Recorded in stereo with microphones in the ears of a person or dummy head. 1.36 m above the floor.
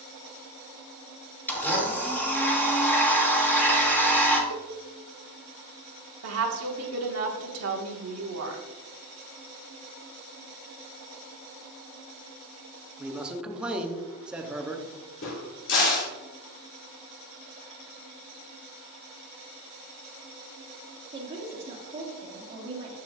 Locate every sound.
1.5 s a blender: 10° left (ahead or behind), 1.4 m
4.5 s a cowbell: 60° right (ahead or behind), 1.8 m
6.2 s a woman speaking: 85° right, 1.5 m
13.0 s a man speaking: 5° right (ahead or behind), 0.6 m
15.2 s a crack: 70° left (ahead or behind), 1.9 m
21.1 s a woman speaking: 35° right (ahead or behind), 1.3 m